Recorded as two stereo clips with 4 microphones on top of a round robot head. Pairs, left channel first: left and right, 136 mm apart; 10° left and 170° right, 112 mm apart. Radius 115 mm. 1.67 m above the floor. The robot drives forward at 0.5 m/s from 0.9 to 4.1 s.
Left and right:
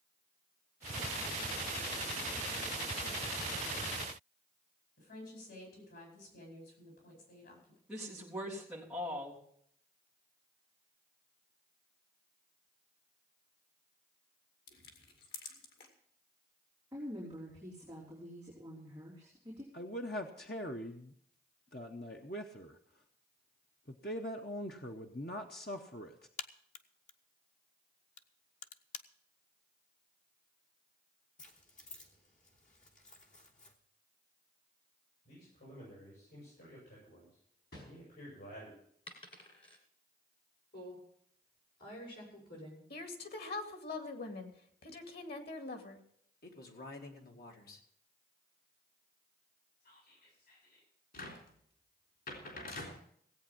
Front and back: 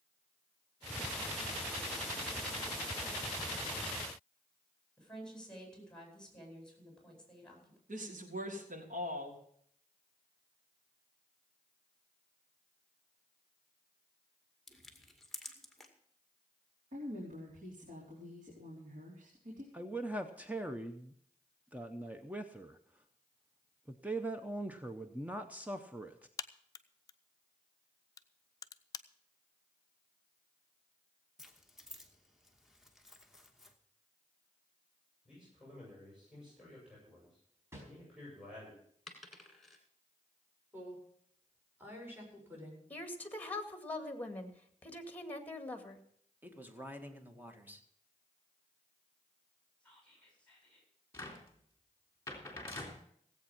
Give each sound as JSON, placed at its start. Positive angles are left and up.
{"t": 5.0, "sound": "a woman speaking", "azimuth_deg": 90, "distance_m": 9.0}
{"t": 7.9, "sound": "a woman speaking", "azimuth_deg": 180, "distance_m": 3.5}
{"t": 14.7, "sound": "crushing", "azimuth_deg": 95, "distance_m": 2.0}
{"t": 16.9, "sound": "a woman speaking", "azimuth_deg": -165, "distance_m": 3.5}
{"t": 19.7, "sound": "a man speaking", "azimuth_deg": 115, "distance_m": 0.7}
{"t": 26.4, "sound": "a crack", "azimuth_deg": 65, "distance_m": 0.5}
{"t": 31.4, "sound": "keys jangling", "azimuth_deg": 100, "distance_m": 1.0}
{"t": 35.2, "sound": "a man speaking", "azimuth_deg": 105, "distance_m": 8.0}
{"t": 37.7, "sound": "a whoosh", "azimuth_deg": 120, "distance_m": 5.0}
{"t": 39.1, "sound": "a dropped coin", "azimuth_deg": 100, "distance_m": 1.7}
{"t": 40.7, "sound": "a woman speaking", "azimuth_deg": 115, "distance_m": 7.5}
{"t": 42.9, "sound": "a woman speaking", "azimuth_deg": 85, "distance_m": 2.0}
{"t": 46.4, "sound": "a man speaking", "azimuth_deg": 115, "distance_m": 2.0}
{"t": 49.8, "sound": "whispering", "azimuth_deg": 90, "distance_m": 8.0}
{"t": 51.1, "sound": "a cupboard door", "azimuth_deg": 75, "distance_m": 3.5}